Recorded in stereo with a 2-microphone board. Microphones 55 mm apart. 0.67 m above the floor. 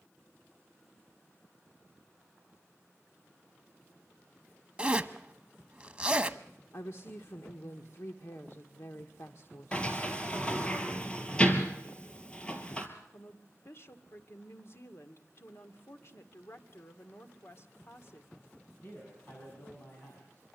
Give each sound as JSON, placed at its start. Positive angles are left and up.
{"t": 4.8, "sound": "a zipper", "side_deg": -20, "distance_m": 0.9}
{"t": 6.7, "sound": "a woman speaking", "side_deg": 65, "distance_m": 1.5}
{"t": 9.7, "sound": "a sliding door", "side_deg": 20, "distance_m": 2.5}
{"t": 13.1, "sound": "a woman speaking", "side_deg": 55, "distance_m": 1.9}
{"t": 18.8, "sound": "a man speaking", "side_deg": 40, "distance_m": 6.0}